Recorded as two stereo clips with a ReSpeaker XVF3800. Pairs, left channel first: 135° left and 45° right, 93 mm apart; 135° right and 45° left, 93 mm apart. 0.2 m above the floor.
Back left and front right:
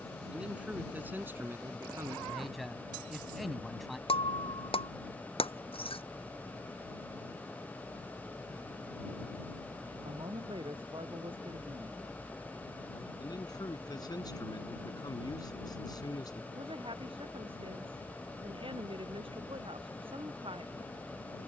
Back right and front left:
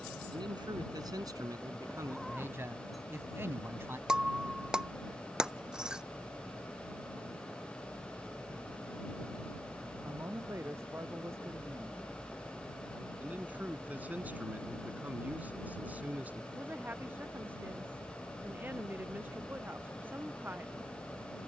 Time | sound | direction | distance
0.3 | a man speaking | 35° left | ?
2.3 | a man speaking | 45° left | ?
4.1 | breaking glass | 125° left | ?
10.0 | a man speaking | 20° right | ?
13.2 | a man speaking | 115° left | ?
16.5 | a woman speaking | 25° right | ?